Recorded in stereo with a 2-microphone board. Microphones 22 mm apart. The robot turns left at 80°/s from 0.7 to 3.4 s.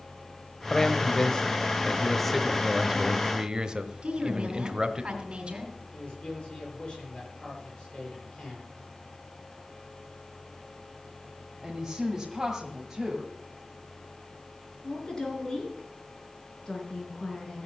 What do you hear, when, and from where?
0.7 s a man speaking: 140° left, 1.1 m; by 5.0 s 75° right, 1.1 m
4.0 s a woman speaking: 40° right (ahead or behind), 3.5 m
5.9 s a man speaking: 40° left (ahead or behind), 8.5 m
11.6 s a woman speaking: 15° right (ahead or behind), 1.6 m
14.8 s a woman speaking: 35° left (ahead or behind), 3.5 m